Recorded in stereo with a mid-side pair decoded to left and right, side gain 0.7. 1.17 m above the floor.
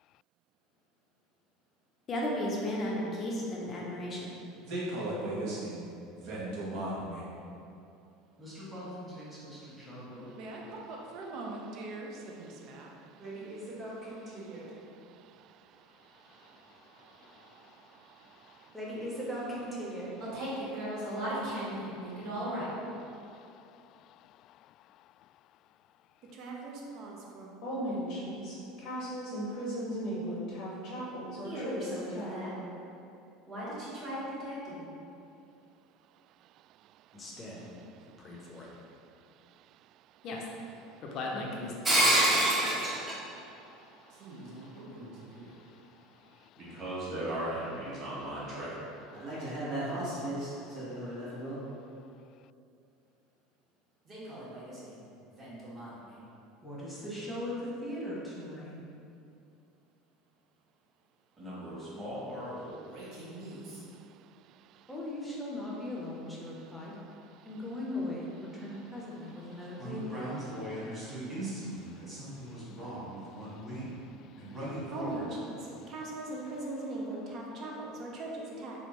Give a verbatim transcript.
The other bees ran up and gazed at them in admiration. May I pop up for a moment, dear? Said Miss Mapp. Lady Isabel continued. Lady Isabel continued. I'll take it, girls. A lot of candy will make it all right. The travelers paused for all mansions, castles, and prisons in England have chapels or churches of death. Why did she try to protect him? Instead, he prayed for it. Yes, replied Lincoln. Because there are enemies on my trail. I'd like to have that horse of his, said the Lord Lefferville. They call it by this name, Ventomame. What is the show at the theater tonight? A number of small articles. Breaking news. Oh, you shall not be alone, she replied. I'm going away, returning presently with another lady. On the grounds boy understood instantly that something was wrong with one wing, and running forward. All mansions, castles, and prisons in England have chapels or churches attached.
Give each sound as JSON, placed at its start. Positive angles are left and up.
{"t": 2.1, "sound": "a woman speaking", "azimuth_deg": 35, "distance_m": 0.5}
{"t": 4.6, "sound": "a man speaking", "azimuth_deg": -65, "distance_m": 1.1}
{"t": 8.4, "sound": "a man speaking", "azimuth_deg": -15, "distance_m": 1.4}
{"t": 10.4, "sound": "a woman speaking", "azimuth_deg": -60, "distance_m": 0.5}
{"t": 13.2, "sound": "a woman speaking", "azimuth_deg": -35, "distance_m": 1.2}
{"t": 18.7, "sound": "a woman speaking", "azimuth_deg": 0, "distance_m": 0.8}
{"t": 20.2, "sound": "a woman speaking", "azimuth_deg": -60, "distance_m": 1.6}
{"t": 26.2, "sound": "a woman speaking", "azimuth_deg": -60, "distance_m": 0.6}
{"t": 27.6, "sound": "a woman speaking", "azimuth_deg": 65, "distance_m": 0.7}
{"t": 31.4, "sound": "a woman speaking", "azimuth_deg": -40, "distance_m": 1.4}
{"t": 37.1, "sound": "a man speaking", "azimuth_deg": 25, "distance_m": 0.7}
{"t": 40.2, "sound": "a woman speaking", "azimuth_deg": 55, "distance_m": 0.6}
{"t": 41.9, "sound": "breaking glass", "azimuth_deg": -20, "distance_m": 0.8}
{"t": 44.1, "sound": "a man speaking", "azimuth_deg": -60, "distance_m": 0.9}
{"t": 46.6, "sound": "a man speaking", "azimuth_deg": -45, "distance_m": 1.2}
{"t": 49.1, "sound": "a man speaking", "azimuth_deg": -60, "distance_m": 1.8}
{"t": 54.0, "sound": "a man speaking", "azimuth_deg": -35, "distance_m": 1.3}
{"t": 56.6, "sound": "a woman speaking", "azimuth_deg": -5, "distance_m": 1.1}
{"t": 61.4, "sound": "a man speaking", "azimuth_deg": -20, "distance_m": 1.4}
{"t": 62.9, "sound": "a man speaking", "azimuth_deg": -55, "distance_m": 0.9}
{"t": 64.9, "sound": "a woman speaking", "azimuth_deg": 10, "distance_m": 0.7}
{"t": 69.8, "sound": "a man speaking", "azimuth_deg": -20, "distance_m": 1.6}
{"t": 74.9, "sound": "a woman speaking", "azimuth_deg": -50, "distance_m": 0.7}